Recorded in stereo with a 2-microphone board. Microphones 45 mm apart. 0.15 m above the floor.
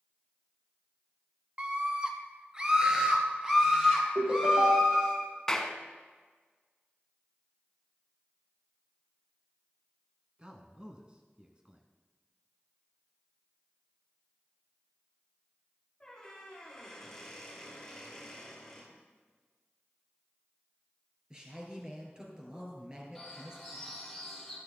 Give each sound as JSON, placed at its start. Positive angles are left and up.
{"t": 1.6, "sound": "a scream", "side_deg": -20, "distance_m": 1.1}
{"t": 4.2, "sound": "a ringtone", "side_deg": -65, "distance_m": 3.0}
{"t": 5.5, "sound": "a clap", "side_deg": 15, "distance_m": 0.9}
{"t": 10.4, "sound": "a man speaking", "side_deg": -25, "distance_m": 1.5}
{"t": 16.0, "sound": "a squeak", "side_deg": 15, "distance_m": 5.0}
{"t": 21.3, "sound": "a man speaking", "side_deg": -20, "distance_m": 3.0}
{"t": 23.1, "sound": "a bird", "side_deg": 5, "distance_m": 3.0}